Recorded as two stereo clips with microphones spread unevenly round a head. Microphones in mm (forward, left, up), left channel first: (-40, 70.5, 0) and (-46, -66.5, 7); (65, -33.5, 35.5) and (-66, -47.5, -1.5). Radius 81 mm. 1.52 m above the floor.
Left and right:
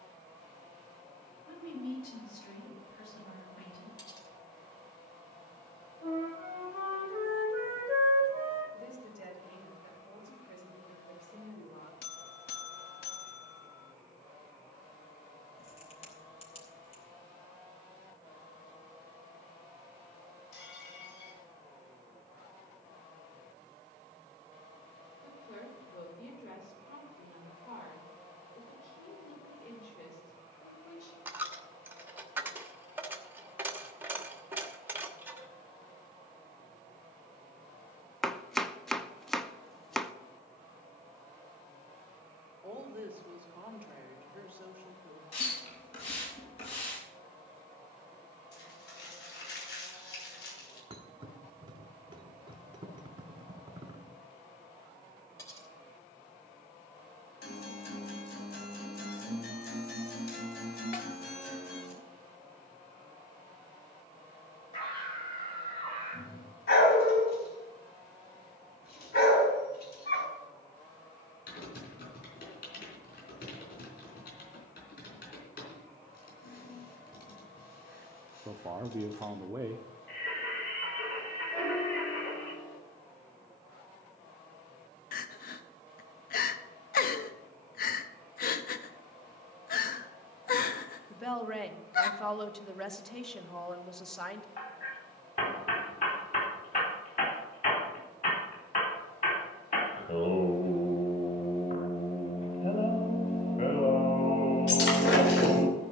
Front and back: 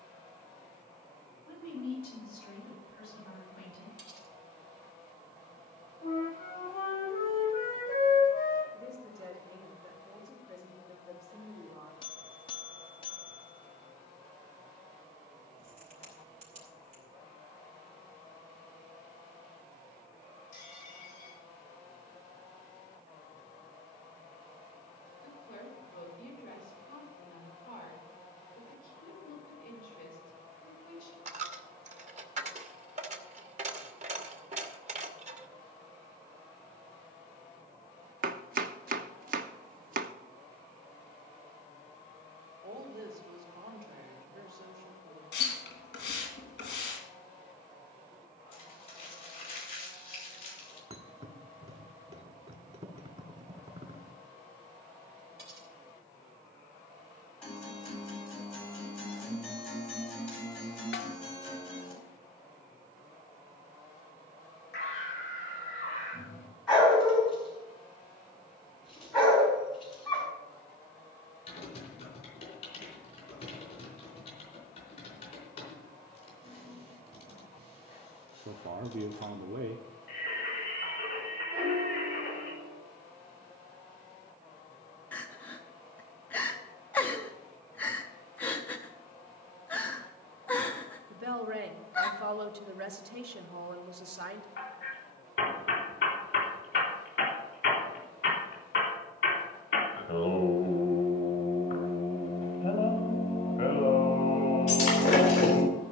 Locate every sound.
1.4 s a woman speaking: 40° left, 5 m
4.0 s cutlery clinking: 150° left, 2.5 m
6.0 s a flute: 45° left, 7.5 m
8.7 s a woman speaking: 115° left, 3.5 m
12.0 s a buzzer: 70° left, 0.7 m
15.6 s a crack: 130° left, 3.5 m
20.5 s dishes clattering: 55° left, 7.5 m
25.2 s a woman speaking: 50° left, 5 m
31.2 s a dropped coin: 155° right, 1.1 m
38.2 s chopping: 175° left, 0.7 m
42.6 s a woman speaking: 170° right, 3 m
45.3 s a splash: 30° left, 3 m
48.5 s crumpling: 65° left, 4.5 m
50.9 s a thud: 130° right, 1.5 m
55.4 s cutlery clinking: 155° left, 3.5 m
57.4 s a guitar: 90° left, 4.5 m
60.9 s a snare drum: 40° left, 0.9 m
64.7 s a scream: 25° left, 7.5 m
66.7 s a dog barking: 90° left, 4.5 m
71.5 s typing on a keyboard: 55° left, 3.5 m
78.5 s a man speaking: 165° right, 0.7 m
80.1 s singing: 45° left, 6.5 m
81.5 s a piano: 170° left, 2.0 m
85.1 s crying: 90° left, 0.8 m
91.1 s a woman speaking: 175° left, 1.5 m
94.6 s hammering: 30° left, 4 m
100.0 s singing: 40° left, 2 m
104.7 s breaking glass: 55° left, 4 m